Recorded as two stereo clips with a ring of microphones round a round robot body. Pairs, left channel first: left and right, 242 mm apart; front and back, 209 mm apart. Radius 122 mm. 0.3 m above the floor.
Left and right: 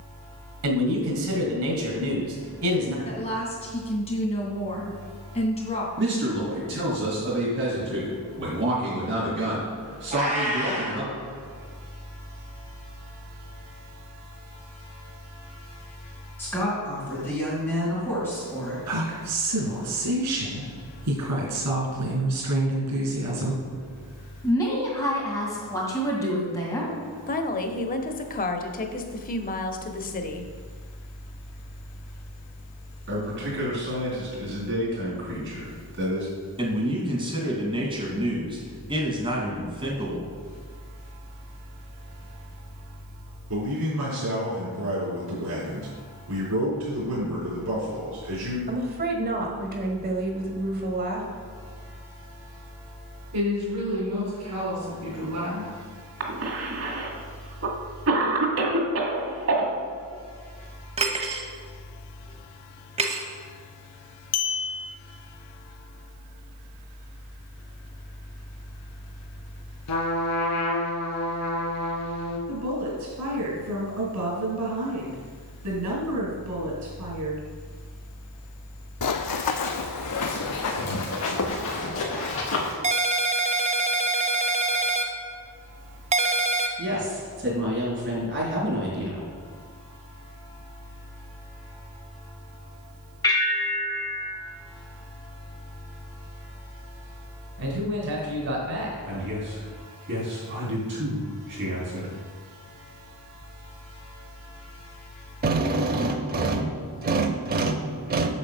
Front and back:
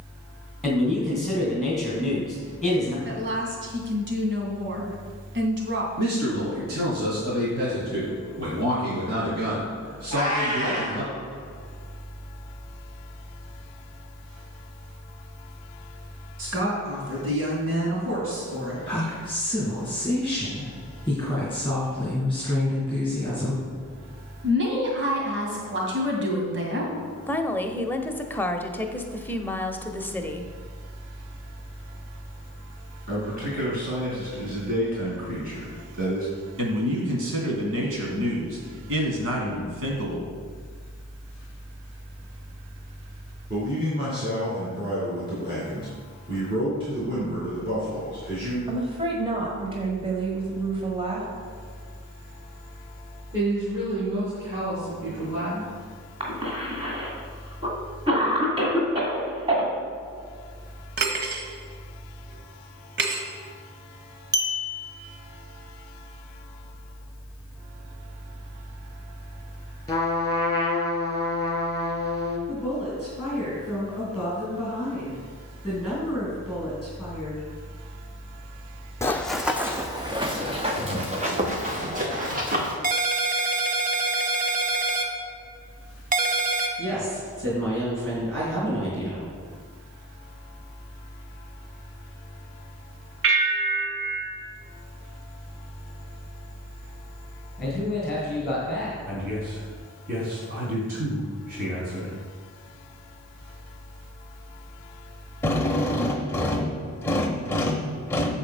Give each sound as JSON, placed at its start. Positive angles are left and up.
{"t": 0.6, "sound": "a man speaking", "azimuth_deg": -90, "distance_m": 3.0}
{"t": 3.0, "sound": "a woman speaking", "azimuth_deg": 155, "distance_m": 2.0}
{"t": 6.0, "sound": "a man speaking", "azimuth_deg": -130, "distance_m": 3.0}
{"t": 10.1, "sound": "a cat meowing", "azimuth_deg": -150, "distance_m": 4.0}
{"t": 16.4, "sound": "a woman speaking", "azimuth_deg": 170, "distance_m": 3.0}
{"t": 18.9, "sound": "a woman speaking", "azimuth_deg": -85, "distance_m": 3.5}
{"t": 24.4, "sound": "a woman speaking", "azimuth_deg": 165, "distance_m": 2.0}
{"t": 27.3, "sound": "a woman speaking", "azimuth_deg": 75, "distance_m": 1.0}
{"t": 33.1, "sound": "a man speaking", "azimuth_deg": -130, "distance_m": 4.0}
{"t": 36.6, "sound": "a man speaking", "azimuth_deg": -160, "distance_m": 2.5}
{"t": 43.5, "sound": "a man speaking", "azimuth_deg": -110, "distance_m": 3.5}
{"t": 48.7, "sound": "a woman speaking", "azimuth_deg": -120, "distance_m": 1.5}
{"t": 53.3, "sound": "a woman speaking", "azimuth_deg": -105, "distance_m": 3.5}
{"t": 56.2, "sound": "a cough", "azimuth_deg": -115, "distance_m": 2.0}
{"t": 61.0, "sound": "cutlery clinking", "azimuth_deg": -150, "distance_m": 1.2}
{"t": 64.3, "sound": "a clink", "azimuth_deg": 110, "distance_m": 2.5}
{"t": 69.9, "sound": "a trumpet", "azimuth_deg": 75, "distance_m": 2.5}
{"t": 72.5, "sound": "a woman speaking", "azimuth_deg": -90, "distance_m": 4.0}
{"t": 79.0, "sound": "running footsteps", "azimuth_deg": 75, "distance_m": 1.0}
{"t": 82.8, "sound": "a ringtone", "azimuth_deg": -145, "distance_m": 0.9}
{"t": 86.8, "sound": "a woman speaking", "azimuth_deg": -135, "distance_m": 4.0}
{"t": 93.2, "sound": "a bell", "azimuth_deg": 165, "distance_m": 1.9}
{"t": 97.6, "sound": "a man speaking", "azimuth_deg": -90, "distance_m": 2.0}
{"t": 99.1, "sound": "a man speaking", "azimuth_deg": -130, "distance_m": 3.5}
{"t": 105.4, "sound": "a drill", "azimuth_deg": -75, "distance_m": 0.7}